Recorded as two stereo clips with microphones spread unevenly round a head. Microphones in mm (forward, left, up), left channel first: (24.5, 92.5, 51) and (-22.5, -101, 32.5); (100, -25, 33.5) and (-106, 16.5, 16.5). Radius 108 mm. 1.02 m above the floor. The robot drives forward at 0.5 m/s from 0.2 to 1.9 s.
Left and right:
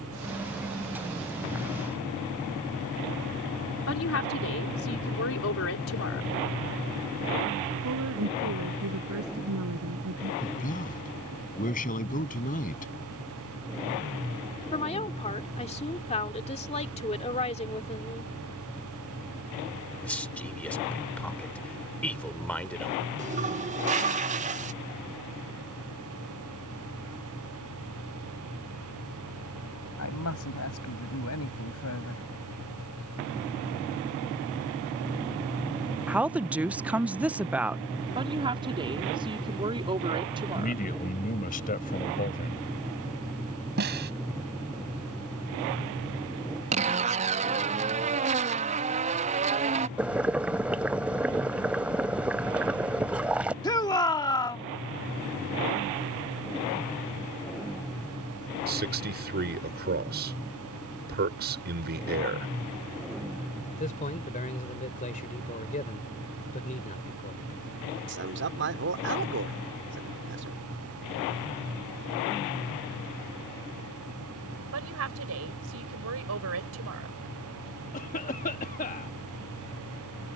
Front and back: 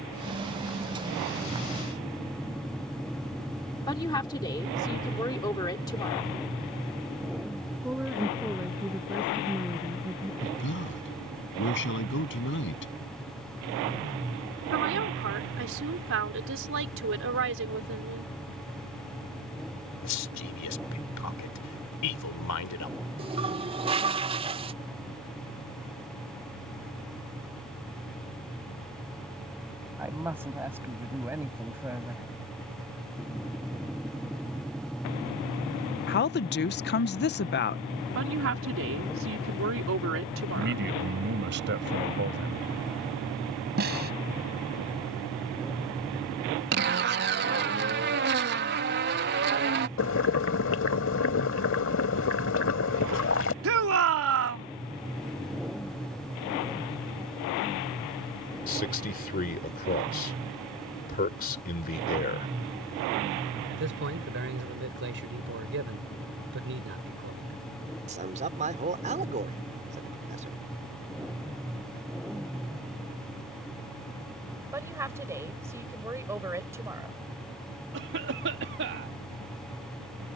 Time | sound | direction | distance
3.9 | a woman speaking | 60° left | ?
7.8 | a woman speaking | 105° right | ?
10.4 | a man speaking | 25° left | ?
14.7 | a woman speaking | 135° left | ?
20.0 | a man speaking | 5° right | ?
23.2 | a toilet flushing | 140° right | ?
30.0 | a man speaking | 85° left | ?
36.1 | a woman speaking | 30° right | ?
38.1 | a woman speaking | 170° right | ?
40.5 | a man speaking | 125° left | ?
43.8 | a snare drum | 145° right | ?
46.7 | a zipper | 155° right | ?
50.0 | boiling | 15° right | ?
53.6 | a shout | 150° left | ?
58.7 | a man speaking | 60° right | ?
63.7 | a man speaking | 130° left | ?
68.1 | a man speaking | 135° right | ?
74.7 | a woman speaking | 115° right | ?
77.9 | a cough | 130° left | ?